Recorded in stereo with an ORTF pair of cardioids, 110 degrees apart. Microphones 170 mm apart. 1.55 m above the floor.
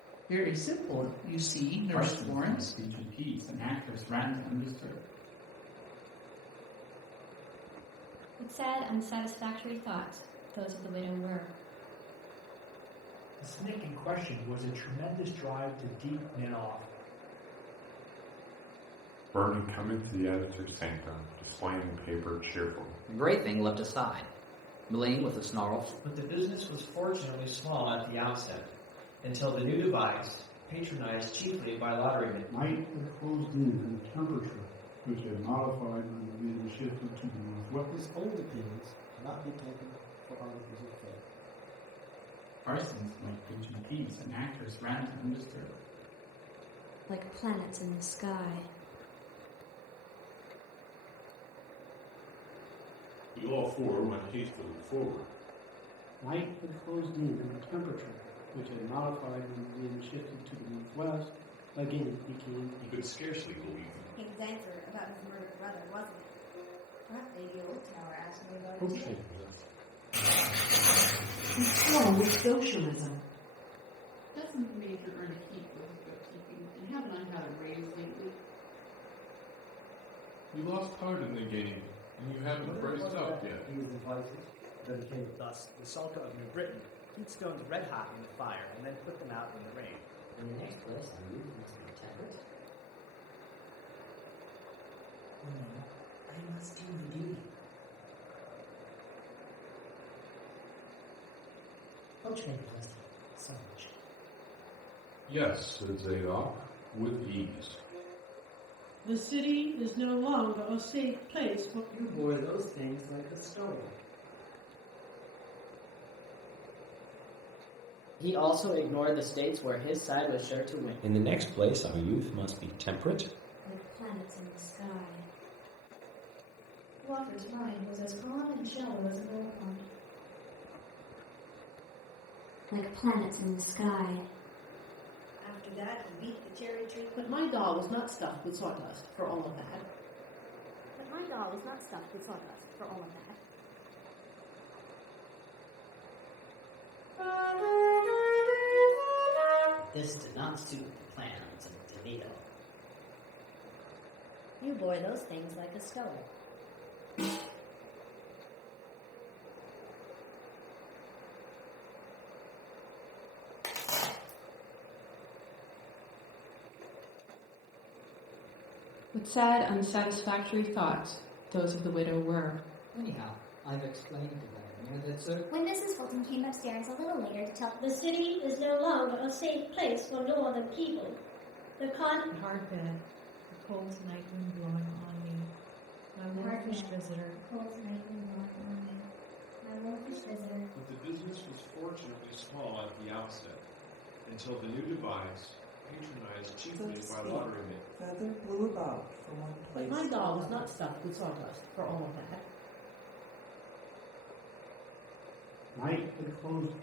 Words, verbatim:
Very simple. You see Nurse Florence. Teacher Pete, an actress, ran undisturbed. With sad, unsatisfactory thoughts, those of the widow were. The snake in question was a tremendous drive to deep knit off. Vernon come into the editor's sanctum, displaying the paper cheerfully. The great thing left aside. Milene with a snarl. But the business was fortunately small at the outset, until the new device, patronized chiefly by lotterymen, might have closed in on the temperature, which had modified when the wind shifted to the northwest. His old opinions cannot be taken for articles of faith. Parsons, like Pigeon Peace, an actress, ran undisturbed. Like planets in the sky. We all four went hastily forward. Night had closed in on the temperature, which had modified when the wind shifted to the northwest. Again, it became... You could scarcely believe it. King's answer about his murdered brother, wasn't it? Perhaps Lady Oldtower asked me about his name. He's strong with socialism. Doesn't Major earn a keep for his bookkeeping? And haven't I had a raise lately? You lost heart in the game, and you haven't braced up yet. He was invited. Thus, the Sultan of New Britain heat stones red hot in the fire and then put them out in the rain. In the next place, I moved Mister Lieutenant. No, I must do my duty. Oh, trade bless you so much. Yes, said Zadok, with ease. The city is no longer a safe place for... You bore those things like a stone. He also ignored the states where his side was sure to win. In the next place, our youth must be temperate. Like planets in the sky. Walker's mind was as calm and shallow as a gold pond. Like planets in the sky. After that, he beat the cherry tree. But my doll was not stuffed with sawdust for all of that. But my doll was not stuffed with sawdust for all of that. This did not suit the plans of DeVito. You bore those things like a stone. With sad, unsatisfactory thoughts, those of the widow were. Anyhow, I've explained to them that, sir. When Missus Fulton came upstairs a little later to tell the city is no longer a safe place for northern people. The con... Hard bed, the cold night wind blowing on me. My wolfish visitor. Cold night wind blowing on me. My wolfish visitor. But the business was fortunately small at the outset, until the new device, patronized chiefly by lotterymen. Feather blew about from one place. But my doll was not stuffed with sawdust for all of that. Night had closed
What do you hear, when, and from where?
0.3 s a woman speaking: 65° left, 0.8 m
1.9 s a man speaking: 65° left, 1.6 m
8.4 s a woman speaking: 35° right, 0.6 m
13.4 s a man speaking: 50° left, 1.1 m
19.3 s a man speaking: 10° right, 0.9 m
23.1 s a man speaking: 5° right, 0.6 m
26.0 s a man speaking: 55° left, 1.3 m
32.5 s a man speaking: 65° left, 1.6 m
37.9 s a man speaking: 25° right, 0.8 m
42.7 s a man speaking: 70° left, 1.9 m
47.1 s a woman speaking: 65° left, 0.6 m
53.4 s a man speaking: 45° left, 1.0 m
56.2 s a man speaking: 35° left, 0.8 m
62.8 s a man speaking: 65° left, 1.2 m
64.2 s a woman speaking: 30° left, 0.6 m
67.3 s a woman speaking: 65° left, 1.7 m
68.8 s a man speaking: 15° right, 0.5 m
70.1 s writing: 70° left, 1.6 m
71.6 s a woman speaking: 65° left, 1.7 m
74.3 s a woman speaking: 65° left, 1.8 m
80.5 s a man speaking: 60° left, 0.6 m
82.6 s a man speaking: 70° left, 1.8 m
85.4 s a man speaking: 70° left, 0.5 m
90.4 s a man speaking: 30° left, 1.0 m
95.4 s a woman speaking: 20° left, 1.0 m
102.2 s a man speaking: 45° left, 1.3 m
105.3 s a man speaking: 30° left, 1.1 m
109.0 s a woman speaking: 35° right, 0.7 m
111.9 s a woman speaking: 70° left, 1.9 m
118.2 s a man speaking: 25° left, 0.6 m
121.0 s a man speaking: 35° right, 0.5 m
123.7 s a woman speaking: 55° left, 1.4 m
127.0 s a woman speaking: 50° left, 1.3 m
132.7 s a woman speaking: 60° left, 1.6 m
135.4 s a woman speaking: 45° left, 1.2 m
137.2 s a woman speaking: 55° left, 0.9 m
141.0 s a woman speaking: 15° right, 0.6 m
147.2 s a flute: 5° right, 1.1 m
149.8 s a man speaking: 45° left, 1.2 m
154.6 s a woman speaking: 45° left, 0.5 m
157.2 s a snare drum: 65° left, 1.8 m
163.6 s a crack: 20° left, 0.8 m
169.1 s a woman speaking: 30° left, 0.6 m
172.9 s a man speaking: 30° left, 1.0 m
175.5 s a woman speaking: 55° left, 0.8 m
177.8 s a woman speaking: 35° left, 1.1 m
182.3 s a woman speaking: 45° right, 0.5 m
186.3 s a woman speaking: 60° left, 1.4 m
190.8 s a man speaking: 60° left, 1.0 m
196.8 s a woman speaking: 15° right, 0.8 m
199.8 s a woman speaking: 65° right, 0.5 m
205.8 s a man speaking: 5° left, 0.8 m